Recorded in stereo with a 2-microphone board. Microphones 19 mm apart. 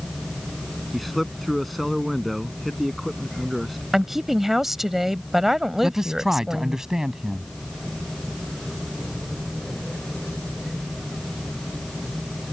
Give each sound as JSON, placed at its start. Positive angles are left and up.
{"t": 0.9, "sound": "a man speaking", "side_deg": 5}
{"t": 3.9, "sound": "a woman speaking", "side_deg": -15}
{"t": 5.8, "sound": "a man speaking", "side_deg": -30}